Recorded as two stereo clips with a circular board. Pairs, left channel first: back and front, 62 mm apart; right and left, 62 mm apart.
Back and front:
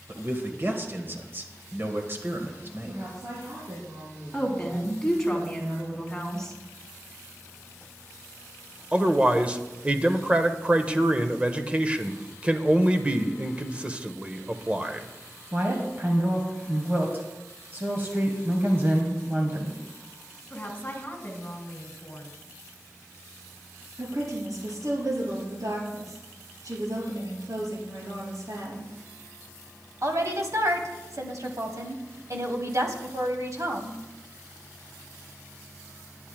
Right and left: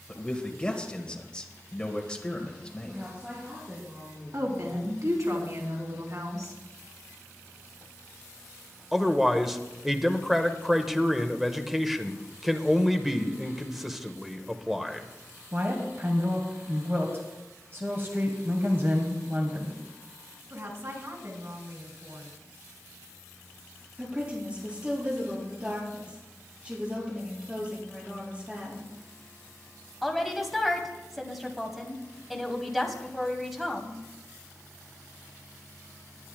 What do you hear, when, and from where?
0.1 s a man speaking: 25° right, 1.7 m
2.9 s a woman speaking: 20° left, 4 m
4.3 s a woman speaking: 100° left, 3.5 m
8.9 s a man speaking: 10° left, 0.9 m
15.5 s a woman speaking: 45° left, 1.6 m
20.5 s a woman speaking: 125° left, 3 m
24.0 s a woman speaking: 20° left, 6 m
30.0 s a woman speaking: straight ahead, 2 m